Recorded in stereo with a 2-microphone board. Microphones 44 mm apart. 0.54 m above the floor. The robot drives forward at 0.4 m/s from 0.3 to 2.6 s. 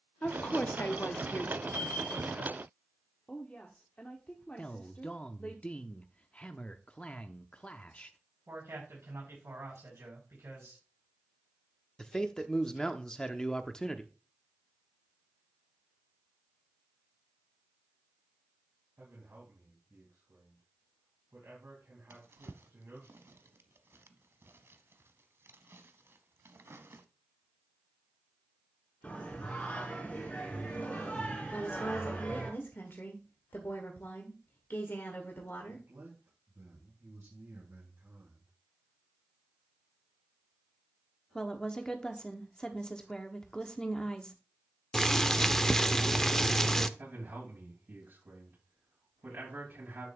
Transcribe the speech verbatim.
Of course I was curious. Oh yes, and I think my Bell, sister dong, laid. ding, hammer, clang, clash. Poor captive cannot be far off, said Joe, because the faith that moves mountains had a new opportunity. Heaven help me, he exclaimed. Whatever can have proof to know. Well, as far as I can live in this country, the boy replied, gazing out over the water. At length, then, he was near mankind. Well, it was a good lesson, said Missus Ware with glistening eyes. Heaven help me, he exclaimed. Whatever can have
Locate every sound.
0.2 s a woman speaking: 40° left (ahead or behind), 1.1 m; by 1.6 s 50° left (ahead or behind), 1.0 m
1.7 s a bell: 55° left (ahead or behind), 3.5 m; by 2.4 s 60° left (ahead or behind), 3.5 m
3.3 s a woman speaking: 30° left (ahead or behind), 1.3 m
4.6 s a man speaking: 30° left (ahead or behind), 0.7 m
8.5 s a man speaking: 75° right (ahead or behind), 5.5 m
12.0 s a man speaking: 15° left (ahead or behind), 0.7 m
19.0 s a man speaking: 75° right (ahead or behind), 3.5 m
22.1 s a drawer: 65° right (ahead or behind), 0.9 m
29.0 s singing: 35° left (ahead or behind), 3 m
31.5 s a woman speaking: 50° left (ahead or behind), 1.7 m
35.7 s a man speaking: 65° right (ahead or behind), 4.5 m
41.4 s a woman speaking: 15° left (ahead or behind), 1.2 m
44.9 s boiling: 10° left (ahead or behind), 0.5 m
47.0 s a man speaking: 60° right (ahead or behind), 7 m